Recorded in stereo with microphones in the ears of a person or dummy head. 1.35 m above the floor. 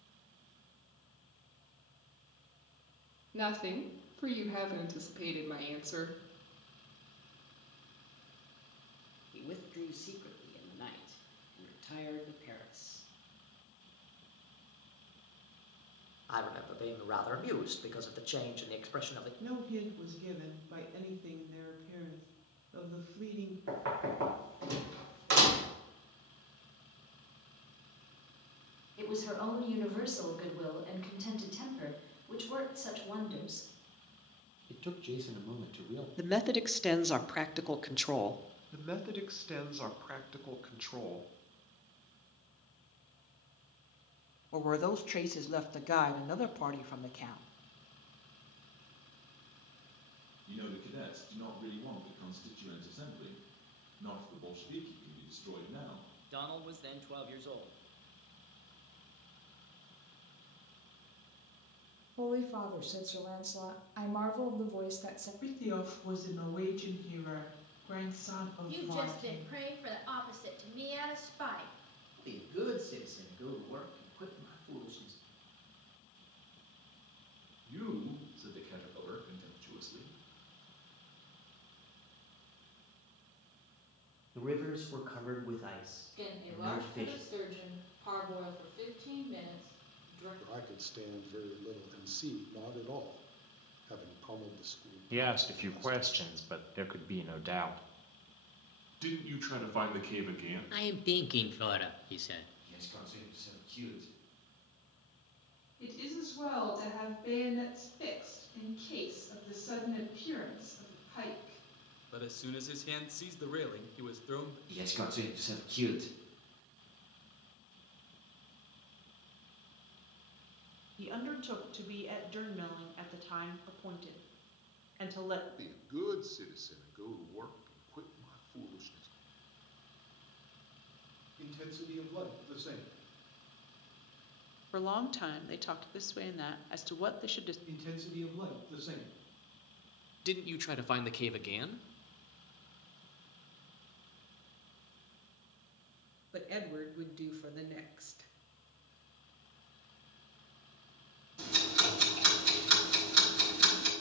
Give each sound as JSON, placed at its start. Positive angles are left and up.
{"t": 3.3, "sound": "a woman speaking", "side_deg": -25, "distance_m": 0.8}
{"t": 9.3, "sound": "a man speaking", "side_deg": 45, "distance_m": 0.9}
{"t": 16.3, "sound": "a man speaking", "side_deg": 65, "distance_m": 1.1}
{"t": 19.4, "sound": "a woman speaking", "side_deg": -60, "distance_m": 1.1}
{"t": 23.7, "sound": "knocking", "side_deg": -75, "distance_m": 1.9}
{"t": 29.0, "sound": "a woman speaking", "side_deg": -10, "distance_m": 3.0}
{"t": 34.7, "sound": "a man speaking", "side_deg": -35, "distance_m": 1.2}
{"t": 36.2, "sound": "a man speaking", "side_deg": 5, "distance_m": 0.5}
{"t": 38.7, "sound": "a man speaking", "side_deg": -10, "distance_m": 0.9}
{"t": 44.5, "sound": "a woman speaking", "side_deg": 45, "distance_m": 0.6}
{"t": 50.5, "sound": "a man speaking", "side_deg": -70, "distance_m": 1.9}
{"t": 56.3, "sound": "a man speaking", "side_deg": -65, "distance_m": 0.7}
{"t": 62.2, "sound": "a woman speaking", "side_deg": -65, "distance_m": 1.0}
{"t": 65.4, "sound": "a woman speaking", "side_deg": 50, "distance_m": 2.5}
{"t": 68.7, "sound": "a woman speaking", "side_deg": -80, "distance_m": 2.0}
{"t": 72.2, "sound": "a man speaking", "side_deg": -75, "distance_m": 2.0}
{"t": 77.7, "sound": "a man speaking", "side_deg": -70, "distance_m": 4.0}
{"t": 84.3, "sound": "a man speaking", "side_deg": -10, "distance_m": 1.1}
{"t": 86.1, "sound": "a woman speaking", "side_deg": -55, "distance_m": 3.5}
{"t": 90.4, "sound": "a man speaking", "side_deg": -25, "distance_m": 1.0}
{"t": 95.1, "sound": "a man speaking", "side_deg": -20, "distance_m": 0.6}
{"t": 99.0, "sound": "a man speaking", "side_deg": -80, "distance_m": 1.5}
{"t": 100.7, "sound": "a man speaking", "side_deg": 50, "distance_m": 0.5}
{"t": 102.6, "sound": "a man speaking", "side_deg": -55, "distance_m": 3.0}
{"t": 105.8, "sound": "a woman speaking", "side_deg": 25, "distance_m": 4.0}
{"t": 112.1, "sound": "a man speaking", "side_deg": 90, "distance_m": 0.8}
{"t": 114.7, "sound": "a man speaking", "side_deg": -60, "distance_m": 1.3}
{"t": 121.0, "sound": "a woman speaking", "side_deg": -40, "distance_m": 1.1}
{"t": 125.5, "sound": "a man speaking", "side_deg": -10, "distance_m": 0.8}
{"t": 131.4, "sound": "a man speaking", "side_deg": -75, "distance_m": 4.0}
{"t": 134.7, "sound": "a woman speaking", "side_deg": 70, "distance_m": 0.6}
{"t": 137.7, "sound": "a man speaking", "side_deg": -50, "distance_m": 1.9}
{"t": 140.2, "sound": "a man speaking", "side_deg": 60, "distance_m": 0.5}
{"t": 146.3, "sound": "a woman speaking", "side_deg": -65, "distance_m": 0.7}
{"t": 151.4, "sound": "ticking", "side_deg": -80, "distance_m": 4.0}